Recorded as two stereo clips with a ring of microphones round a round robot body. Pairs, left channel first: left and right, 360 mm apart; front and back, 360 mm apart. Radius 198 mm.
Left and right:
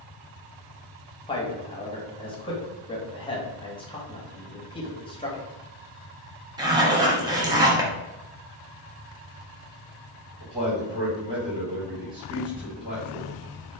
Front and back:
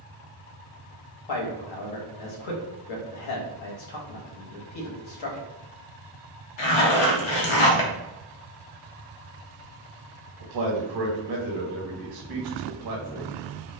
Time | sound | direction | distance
1.3 | a man speaking | 15° left | 1.0 m
6.6 | a zipper | 10° right | 0.7 m
10.4 | a man speaking | 165° right | 1.0 m